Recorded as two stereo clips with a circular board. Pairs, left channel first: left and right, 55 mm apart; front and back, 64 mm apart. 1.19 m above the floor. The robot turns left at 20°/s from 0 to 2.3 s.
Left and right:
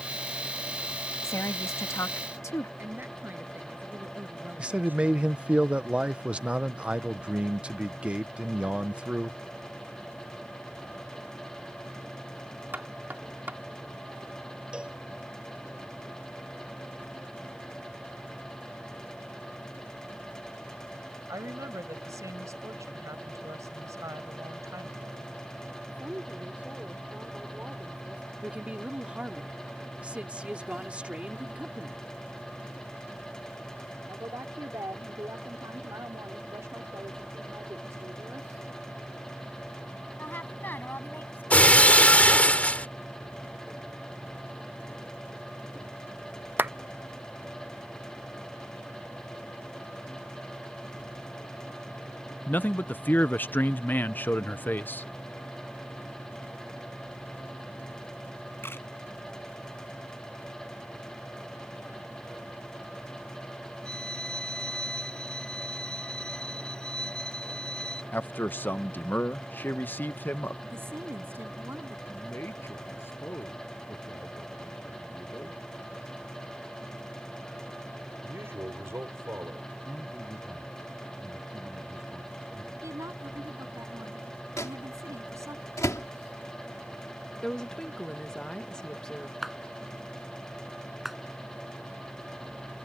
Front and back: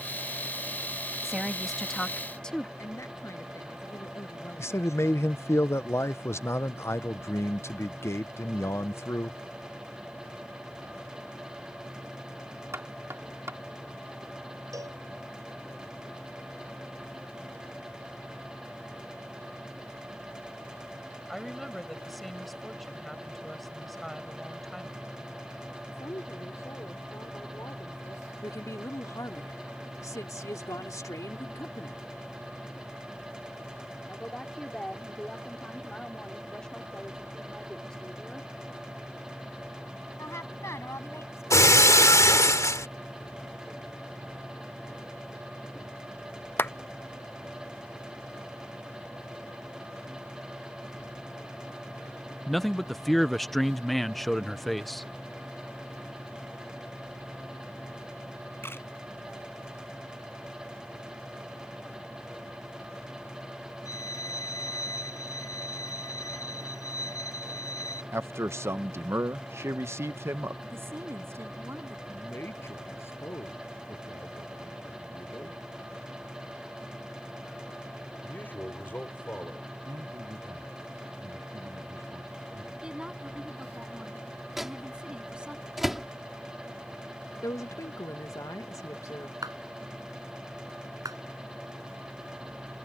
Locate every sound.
1.2 s a woman speaking: 95° left; by 2.7 s 75° left
2.8 s a woman speaking: 40° right
4.6 s a man speaking: 25° right
12.7 s knocking: 140° right
14.7 s a cowbell: 160° right
21.3 s a woman speaking: 90° right
25.9 s a woman speaking: 30° right
28.4 s a woman speaking: 25° right
34.1 s a woman speaking: 75° right
40.2 s a woman speaking: 40° left
41.5 s breaking glass: 30° left
46.6 s a clap: 45° right
52.5 s a man speaking: 85° left
58.6 s a camera shutter: 50° left
63.9 s a violin: 15° left
68.1 s a man speaking: 140° left
70.6 s a woman speaking: 135° right
72.1 s a man speaking: 45° left
78.2 s a man speaking: 55° right
79.8 s a man speaking: 170° right
82.8 s a woman speaking: 105° right
84.6 s a microwave: 95° left
87.4 s a woman speaking: 15° left
89.4 s a clap: 175° right